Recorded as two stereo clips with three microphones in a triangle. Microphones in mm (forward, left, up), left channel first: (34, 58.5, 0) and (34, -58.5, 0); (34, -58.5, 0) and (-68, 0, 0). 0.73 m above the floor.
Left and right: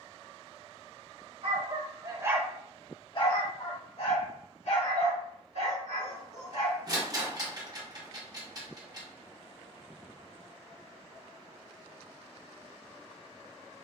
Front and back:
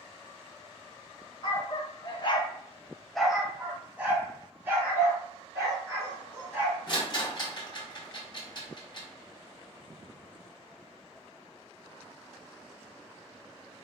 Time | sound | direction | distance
1.4 | a dog barking | 70° right | 0.9 m
6.9 | a rattle | 55° right | 1.1 m